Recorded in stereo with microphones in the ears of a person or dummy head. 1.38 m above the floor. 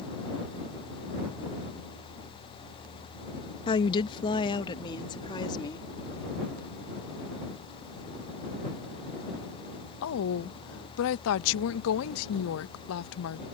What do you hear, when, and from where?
3.7 s a woman speaking: 25° left (ahead or behind)
10.0 s a woman speaking: 70° left (ahead or behind)